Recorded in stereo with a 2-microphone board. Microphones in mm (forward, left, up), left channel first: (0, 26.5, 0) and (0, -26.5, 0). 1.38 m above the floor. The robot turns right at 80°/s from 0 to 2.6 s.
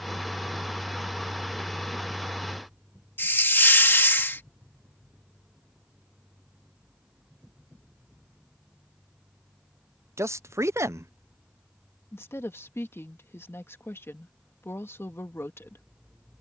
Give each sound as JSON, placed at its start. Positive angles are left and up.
{"t": 3.2, "sound": "a hiss", "side_deg": 45}
{"t": 10.2, "sound": "a man speaking", "side_deg": -60}
{"t": 12.1, "sound": "a woman speaking", "side_deg": 50}